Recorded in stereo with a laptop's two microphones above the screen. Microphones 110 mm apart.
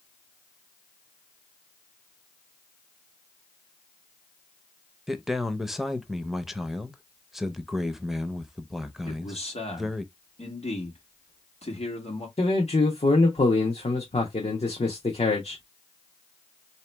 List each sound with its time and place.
5.1 s a man speaking: 5° right (ahead or behind), 0.5 m
9.1 s a man speaking: 70° left (ahead or behind), 1.9 m
12.4 s a man speaking: 70° left (ahead or behind), 0.9 m